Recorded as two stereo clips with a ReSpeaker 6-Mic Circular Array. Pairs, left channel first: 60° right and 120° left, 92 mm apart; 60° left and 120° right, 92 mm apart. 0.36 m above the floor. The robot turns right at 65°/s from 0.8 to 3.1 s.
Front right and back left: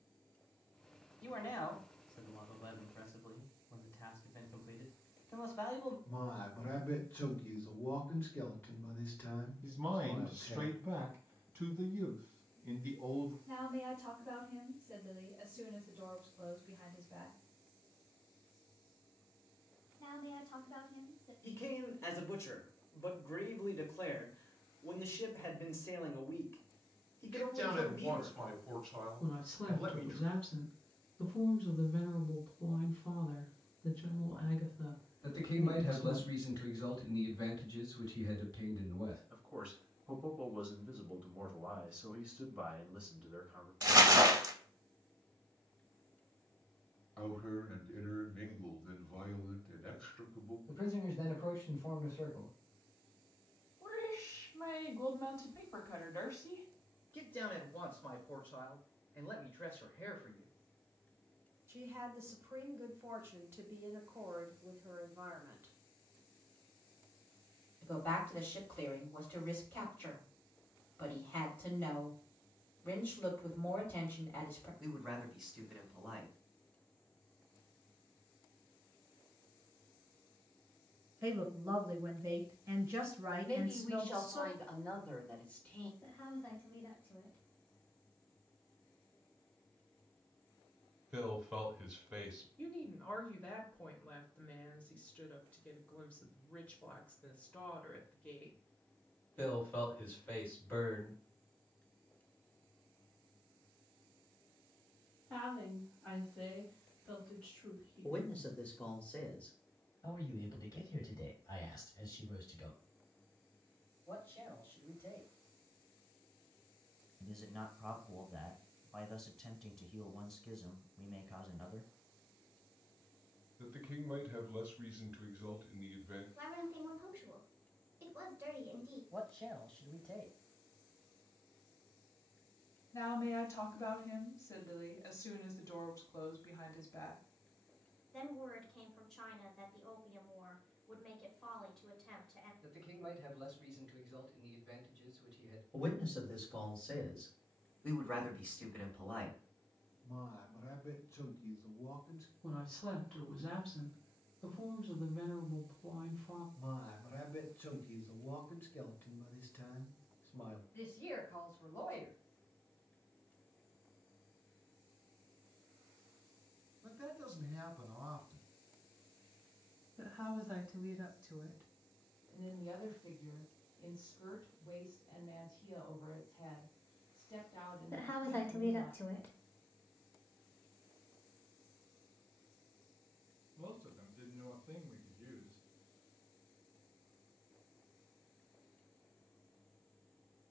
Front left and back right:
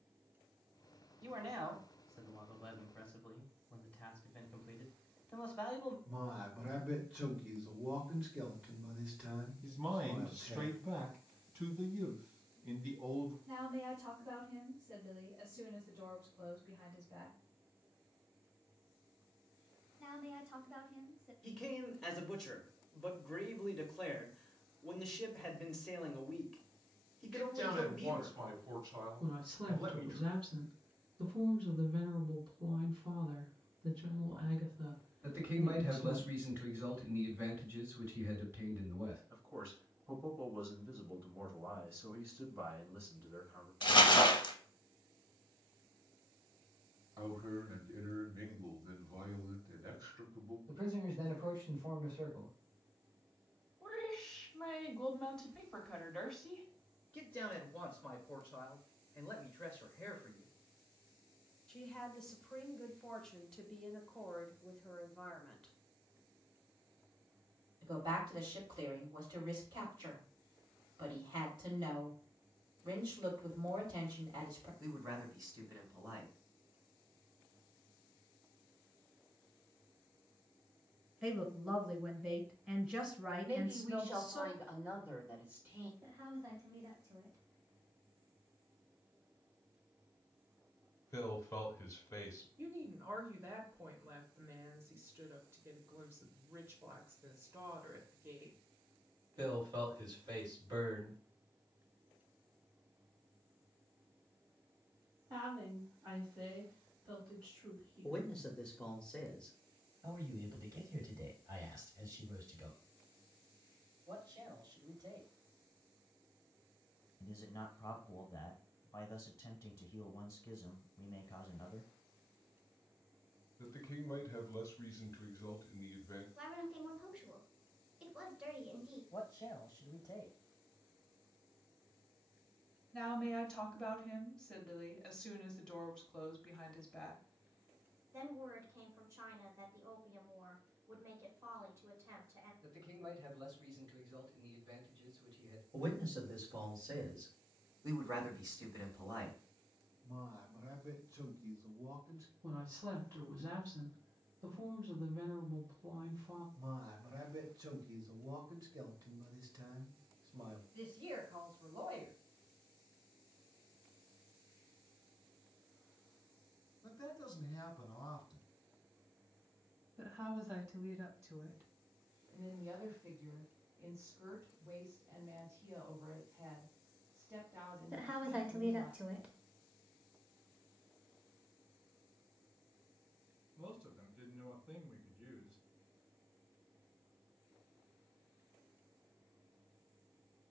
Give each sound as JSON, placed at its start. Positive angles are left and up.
{"t": 1.2, "sound": "a man speaking", "azimuth_deg": -130, "distance_m": 1.2}
{"t": 6.0, "sound": "a man speaking", "azimuth_deg": -65, "distance_m": 1.2}
{"t": 9.6, "sound": "a man speaking", "azimuth_deg": -175, "distance_m": 1.8}
{"t": 13.5, "sound": "a woman speaking", "azimuth_deg": -170, "distance_m": 2.5}
{"t": 20.0, "sound": "a woman speaking", "azimuth_deg": -45, "distance_m": 1.5}
{"t": 21.4, "sound": "a man speaking", "azimuth_deg": -25, "distance_m": 1.1}
{"t": 27.3, "sound": "a man speaking", "azimuth_deg": -150, "distance_m": 1.8}
{"t": 29.2, "sound": "a woman speaking", "azimuth_deg": -135, "distance_m": 3.0}
{"t": 35.2, "sound": "a man speaking", "azimuth_deg": -70, "distance_m": 2.0}
{"t": 39.3, "sound": "a man speaking", "azimuth_deg": -165, "distance_m": 1.8}
{"t": 43.8, "sound": "crumpling", "azimuth_deg": 80, "distance_m": 0.6}
{"t": 47.2, "sound": "a man speaking", "azimuth_deg": -135, "distance_m": 1.3}
{"t": 50.7, "sound": "a man speaking", "azimuth_deg": -105, "distance_m": 1.9}
{"t": 53.8, "sound": "a woman speaking", "azimuth_deg": -25, "distance_m": 1.3}
{"t": 57.1, "sound": "a man speaking", "azimuth_deg": -10, "distance_m": 1.2}
{"t": 61.7, "sound": "a woman speaking", "azimuth_deg": 135, "distance_m": 0.9}
{"t": 67.8, "sound": "a woman speaking", "azimuth_deg": -125, "distance_m": 2.0}
{"t": 74.8, "sound": "a man speaking", "azimuth_deg": -155, "distance_m": 1.8}
{"t": 81.2, "sound": "a woman speaking", "azimuth_deg": 170, "distance_m": 1.3}
{"t": 83.4, "sound": "a woman speaking", "azimuth_deg": -105, "distance_m": 1.4}
{"t": 86.0, "sound": "a woman speaking", "azimuth_deg": -120, "distance_m": 1.4}
{"t": 91.1, "sound": "a man speaking", "azimuth_deg": 50, "distance_m": 1.0}
{"t": 92.6, "sound": "a woman speaking", "azimuth_deg": -115, "distance_m": 1.0}
{"t": 99.4, "sound": "a man speaking", "azimuth_deg": -125, "distance_m": 2.0}
{"t": 105.3, "sound": "a woman speaking", "azimuth_deg": -140, "distance_m": 2.0}
{"t": 108.0, "sound": "a man speaking", "azimuth_deg": -5, "distance_m": 1.0}
{"t": 110.0, "sound": "a man speaking", "azimuth_deg": -90, "distance_m": 2.0}
{"t": 114.1, "sound": "a man speaking", "azimuth_deg": -120, "distance_m": 1.9}
{"t": 117.2, "sound": "a man speaking", "azimuth_deg": 25, "distance_m": 1.2}
{"t": 123.6, "sound": "a man speaking", "azimuth_deg": 60, "distance_m": 0.9}
{"t": 126.3, "sound": "a woman speaking", "azimuth_deg": 170, "distance_m": 1.7}
{"t": 129.1, "sound": "a man speaking", "azimuth_deg": 25, "distance_m": 1.1}
{"t": 132.9, "sound": "a woman speaking", "azimuth_deg": -20, "distance_m": 1.3}
{"t": 138.1, "sound": "a woman speaking", "azimuth_deg": -140, "distance_m": 1.2}
{"t": 142.6, "sound": "a man speaking", "azimuth_deg": -160, "distance_m": 2.5}
{"t": 145.7, "sound": "a man speaking", "azimuth_deg": -135, "distance_m": 1.8}
{"t": 147.8, "sound": "a man speaking", "azimuth_deg": -130, "distance_m": 1.7}
{"t": 150.0, "sound": "a man speaking", "azimuth_deg": -95, "distance_m": 1.2}
{"t": 152.4, "sound": "a woman speaking", "azimuth_deg": -140, "distance_m": 1.4}
{"t": 156.6, "sound": "a man speaking", "azimuth_deg": -120, "distance_m": 1.1}
{"t": 160.7, "sound": "a woman speaking", "azimuth_deg": -120, "distance_m": 1.9}
{"t": 166.8, "sound": "a man speaking", "azimuth_deg": 55, "distance_m": 1.0}
{"t": 170.0, "sound": "a woman speaking", "azimuth_deg": -170, "distance_m": 1.9}
{"t": 172.3, "sound": "a woman speaking", "azimuth_deg": -70, "distance_m": 1.4}
{"t": 177.9, "sound": "a woman speaking", "azimuth_deg": -65, "distance_m": 0.9}
{"t": 183.6, "sound": "a man speaking", "azimuth_deg": 180, "distance_m": 1.9}